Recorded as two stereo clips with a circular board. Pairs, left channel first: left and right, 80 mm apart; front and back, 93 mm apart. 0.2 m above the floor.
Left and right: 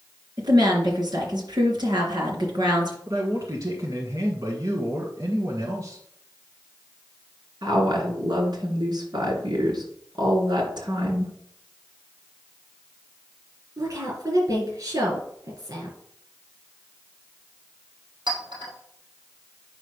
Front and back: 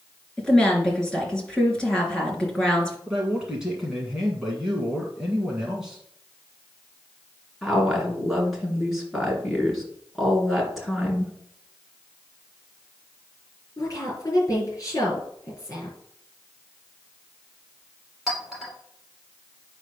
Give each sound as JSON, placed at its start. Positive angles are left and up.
{"t": 0.4, "sound": "a woman speaking", "azimuth_deg": -80, "distance_m": 3.0}
{"t": 3.1, "sound": "a man speaking", "azimuth_deg": -100, "distance_m": 1.6}
{"t": 7.6, "sound": "a woman speaking", "azimuth_deg": -95, "distance_m": 2.5}
{"t": 13.8, "sound": "a woman speaking", "azimuth_deg": -50, "distance_m": 4.0}
{"t": 18.3, "sound": "a clink", "azimuth_deg": -90, "distance_m": 3.0}